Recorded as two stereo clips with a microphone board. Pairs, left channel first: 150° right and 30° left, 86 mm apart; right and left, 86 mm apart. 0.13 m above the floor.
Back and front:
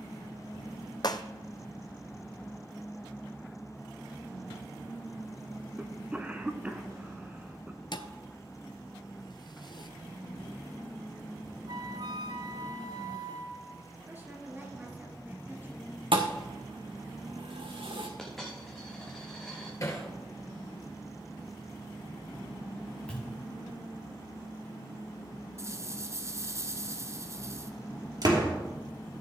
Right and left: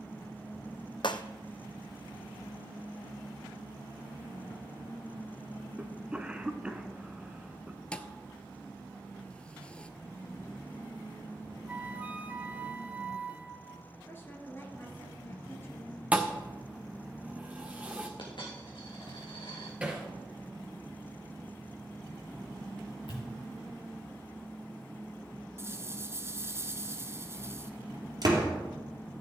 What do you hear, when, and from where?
1.0 s breaking glass: 115° right, 0.7 m
5.8 s a cough: 55° left, 1.1 m
7.9 s a thud: 165° right, 0.7 m
11.7 s a flute: 25° left, 0.6 m
14.1 s a woman speaking: 35° right, 3 m
16.1 s a thud: 15° left, 1.3 m
18.2 s a dropped coin: 65° right, 3.5 m
19.8 s hammering: 165° left, 2 m
23.1 s a pop: 70° right, 4 m
25.6 s a rattle: 55° left, 0.8 m
28.2 s a door slam: 60° left, 2.5 m